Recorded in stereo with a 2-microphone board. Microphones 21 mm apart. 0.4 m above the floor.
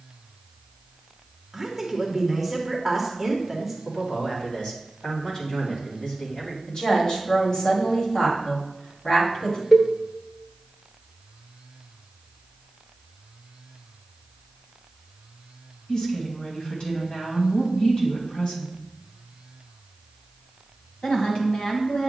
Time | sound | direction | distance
1.5 | a woman speaking | 5° right (ahead or behind) | 1.2 m
3.9 | a man speaking | 55° left (ahead or behind) | 2.5 m
6.7 | a woman speaking | 50° left (ahead or behind) | 2.5 m
9.7 | a cowbell | 5° right (ahead or behind) | 0.7 m
15.9 | a woman speaking | 60° left (ahead or behind) | 2 m
21.0 | a woman speaking | 65° left (ahead or behind) | 2 m